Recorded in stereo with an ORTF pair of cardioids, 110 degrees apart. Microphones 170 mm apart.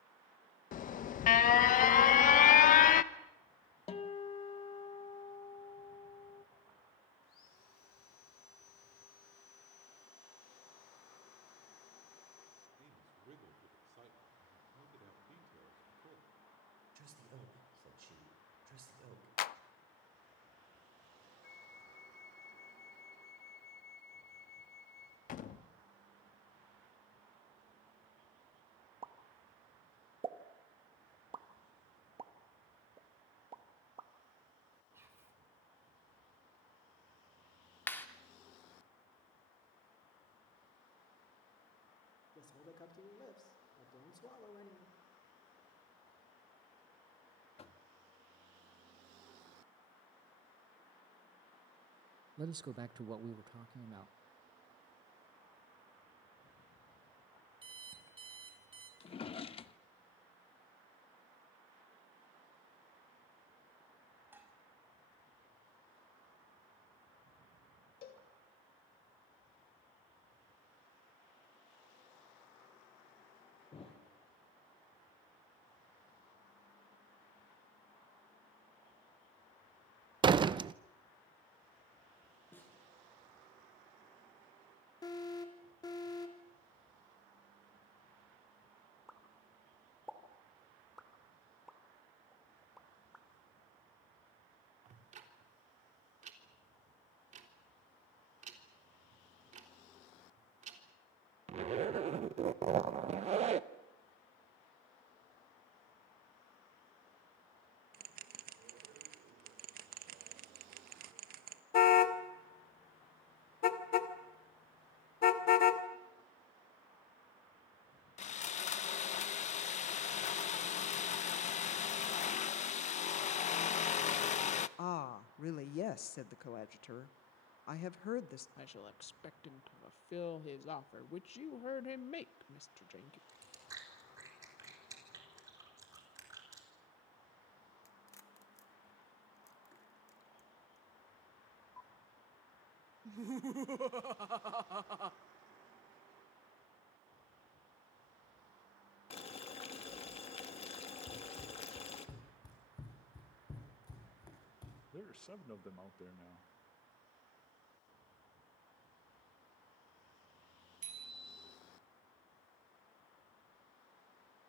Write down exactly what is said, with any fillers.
Just hold a cup to your lips, but don't swallow any. Let us go back to what we were talking about. Ah, really, yes, said the coadjutor. I have heard this. I shall expect him to fulfill his offer, which you heard him make, Mister Jenkins. There are seven of them out there now.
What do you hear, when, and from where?
0.7 s an alarm: 50° left, 1.0 m
3.9 s a guitar: 35° left, 1.7 m
7.2 s sawing: 65° left, 3.5 m
12.8 s a man speaking: 45° right, 4.5 m
16.9 s a man speaking: 65° right, 5.5 m
19.4 s a clap: 60° left, 0.5 m
21.4 s a flute: 70° left, 2.5 m
25.3 s a door slam: 55° left, 1.3 m
29.0 s a pop: 30° right, 1.7 m
34.9 s whispering: 15° right, 6 m
37.9 s a clap: 10° left, 2.5 m
42.4 s a man speaking: 25° left, 4 m
47.6 s knocking: 35° left, 2.0 m
52.4 s a man speaking: 25° right, 0.6 m
57.6 s an alarm clock: 30° right, 4.5 m
59.0 s a drawer: 35° left, 0.9 m
64.3 s dishes clattering: 10° right, 5.5 m
68.0 s a cowbell: 65° left, 3 m
73.7 s a thud: 35° left, 6 m
80.2 s a door slam: 30° right, 0.8 m
82.5 s a snare drum: 10° left, 8.5 m
85.0 s an alarm: 25° left, 3.5 m
89.1 s a pop: straight ahead, 3.5 m
94.8 s ticking: 45° right, 3.5 m
101.5 s a zipper: 40° right, 1.0 m
107.9 s a bell: 65° right, 1.5 m
111.7 s a car horn: 65° left, 2 m
118.2 s sawing: 45° left, 0.8 m
124.8 s a woman speaking: 65° left, 0.9 m
128.6 s a woman speaking: 40° left, 0.7 m
133.3 s chewing: 20° right, 4.5 m
137.8 s a crack: 20° left, 1.3 m
143.1 s laughter: 20° right, 0.8 m
149.1 s boiling: 35° left, 2 m
151.1 s running footsteps: 25° left, 5 m
154.9 s a man speaking: 5° left, 1.3 m
160.8 s a bicycle bell: 50° right, 7 m